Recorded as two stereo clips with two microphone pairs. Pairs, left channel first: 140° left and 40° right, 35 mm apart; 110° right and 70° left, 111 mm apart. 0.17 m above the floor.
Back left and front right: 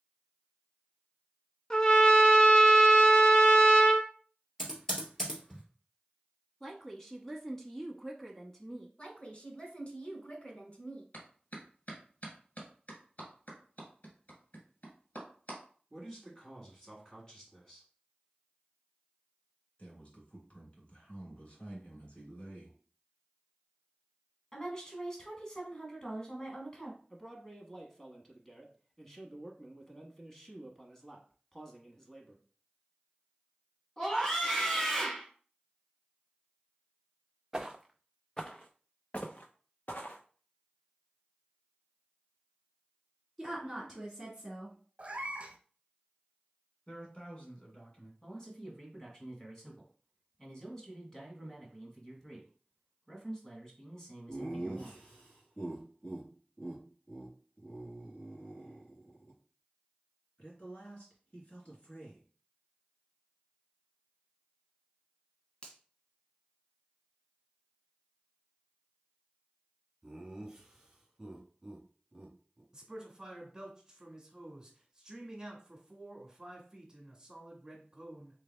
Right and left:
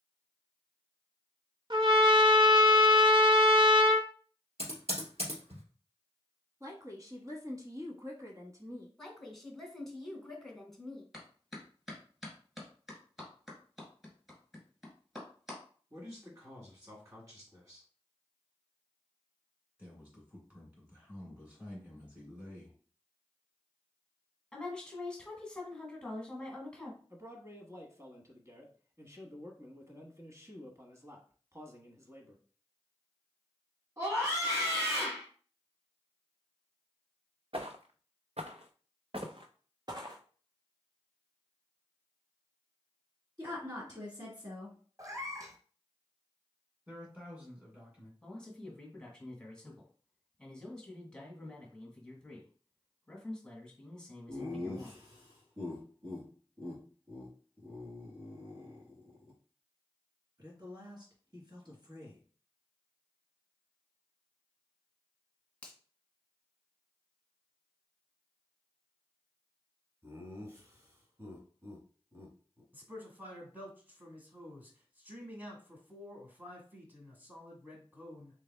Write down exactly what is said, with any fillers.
Likely she'd listen to you quicker than to me. Likely she'd listen to you quicker than to me. What is the cause of self-consciousness? There was the footprint of the hound beside him as he lay. I managed to raise twenty-seven hundred dollars on my own account. A broad ray of light fell into the garret and showed the workman with an unfinished shoe upon his lap, pausing in his labor. He ought not to have said so. There are thousands of documents. Philosophy of reproduction is very simple, and is illustrated diagrammatically in Figure three. Reference letters being the same as in Figure one. But at the last, he felt afraid. A spurt of fire belched from his hose, streaming out for four or five feet in a solid red cone.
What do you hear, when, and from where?
1.7 s a trumpet: 85° left, 0.6 m
4.6 s typing on a keyboard: 65° left, 1.9 m
6.6 s a woman speaking: 75° left, 1.1 m
9.0 s a woman speaking: 165° left, 1.4 m
11.1 s a clap: 160° left, 1.9 m
15.9 s a man speaking: 90° left, 1.7 m
19.8 s a man speaking: 140° left, 2.5 m
24.5 s a woman speaking: straight behind, 1.1 m
27.1 s a man speaking: 80° left, 1.1 m
34.0 s a scream: 75° left, 1.2 m
37.5 s footsteps: 40° left, 0.9 m; by 40.2 s 125° left, 1.3 m
43.4 s a woman speaking: 70° left, 1.8 m
45.0 s a cat meowing: 10° left, 0.8 m
46.9 s a man speaking: 135° left, 1.9 m
48.2 s a man speaking: straight behind, 1.4 m
54.3 s laughter: 105° left, 2.5 m
60.4 s a man speaking: 110° left, 2.5 m
65.6 s a finger snap: straight behind, 1.4 m
70.0 s laughter: 25° left, 1.5 m
72.7 s a man speaking: 20° left, 1.8 m